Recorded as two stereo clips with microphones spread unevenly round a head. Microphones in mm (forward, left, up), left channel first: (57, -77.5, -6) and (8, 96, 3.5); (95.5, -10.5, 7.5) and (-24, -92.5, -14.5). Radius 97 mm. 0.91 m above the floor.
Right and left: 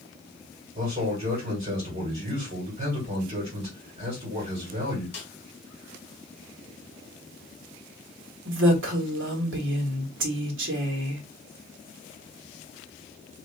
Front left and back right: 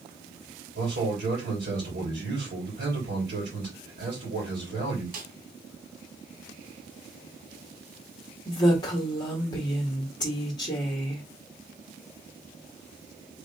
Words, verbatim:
Thus our judgments as to what is useful depend upon judgments as to what has value. The Colombian D J.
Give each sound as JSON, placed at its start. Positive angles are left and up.
{"t": 0.8, "sound": "a man speaking", "azimuth_deg": 165, "distance_m": 2.5}
{"t": 5.1, "sound": "a snare drum", "azimuth_deg": -130, "distance_m": 2.0}
{"t": 8.4, "sound": "a woman speaking", "azimuth_deg": 105, "distance_m": 1.7}